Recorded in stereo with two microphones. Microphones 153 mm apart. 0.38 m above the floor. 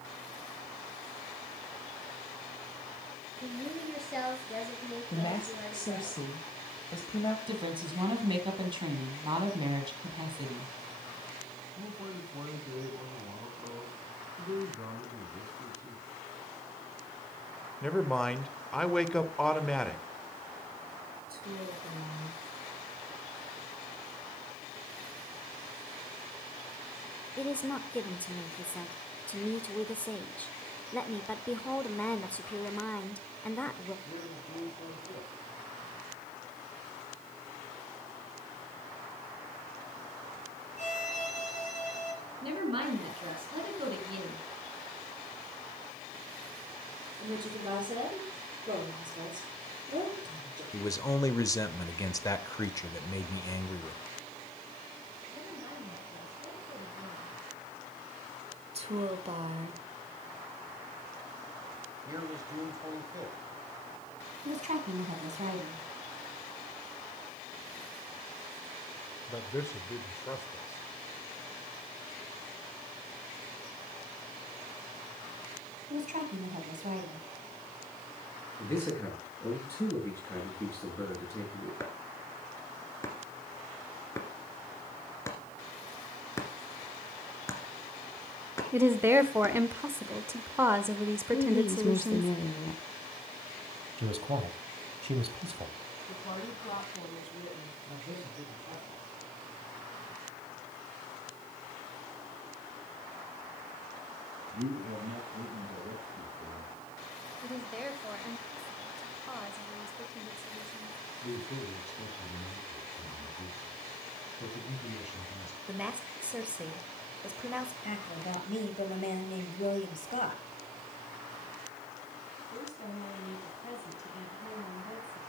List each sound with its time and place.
3.4 s a woman speaking: centre (ahead or behind), 6 m
5.1 s a woman speaking: 30° left (ahead or behind), 1.4 m
7.5 s a woman speaking: 30° right (ahead or behind), 3 m
11.8 s a man speaking: 20° right (ahead or behind), 3.5 m
17.8 s a man speaking: 5° left (ahead or behind), 0.9 m
21.3 s a woman speaking: 80° right, 4 m
27.4 s a woman speaking: 10° left (ahead or behind), 0.9 m
34.0 s a man speaking: 45° left (ahead or behind), 4.5 m
40.8 s a violin: 50° left (ahead or behind), 6 m
42.4 s a woman speaking: 35° right (ahead or behind), 5.5 m
47.2 s a woman speaking: 30° right (ahead or behind), 6.5 m
50.7 s a man speaking: 25° left (ahead or behind), 0.9 m
55.3 s a woman speaking: 20° right (ahead or behind), 7 m
58.7 s a woman speaking: 45° right (ahead or behind), 1.3 m
62.0 s a man speaking: 25° right (ahead or behind), 2 m
64.5 s a woman speaking: 50° right (ahead or behind), 3 m
69.3 s a man speaking: 20° left (ahead or behind), 1.1 m
75.9 s a woman speaking: 60° right (ahead or behind), 3 m
78.6 s a man speaking: 15° left (ahead or behind), 6.5 m
81.8 s chopping: 20° left (ahead or behind), 2 m
88.7 s a woman speaking: 15° right (ahead or behind), 0.9 m
91.3 s a woman speaking: 30° left (ahead or behind), 0.9 m
94.0 s a man speaking: 40° right (ahead or behind), 1.6 m
96.1 s a woman speaking: 40° left (ahead or behind), 2.5 m
97.9 s a man speaking: 30° right (ahead or behind), 3.5 m
104.5 s a man speaking: 60° right (ahead or behind), 4 m
107.4 s a woman speaking: centre (ahead or behind), 1.9 m
111.2 s a man speaking: 45° left (ahead or behind), 3.5 m
115.7 s a woman speaking: 10° right (ahead or behind), 1.3 m
117.8 s a woman speaking: 60° left (ahead or behind), 2.0 m
122.5 s a woman speaking: 50° left (ahead or behind), 3.5 m